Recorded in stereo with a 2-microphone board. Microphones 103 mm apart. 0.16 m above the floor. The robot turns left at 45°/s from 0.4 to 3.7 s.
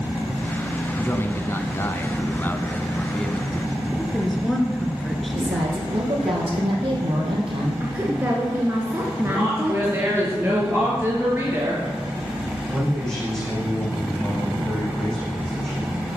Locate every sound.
1.0 s a man speaking: 20° left (ahead or behind), 1.2 m; by 3.9 s centre (ahead or behind), 1.2 m
4.0 s a woman speaking: centre (ahead or behind), 2.5 m
5.3 s a woman speaking: 60° right (ahead or behind), 5 m
7.8 s a woman speaking: 20° right (ahead or behind), 2 m
9.2 s a woman speaking: 25° right (ahead or behind), 3.5 m
12.7 s a man speaking: 5° left (ahead or behind), 8 m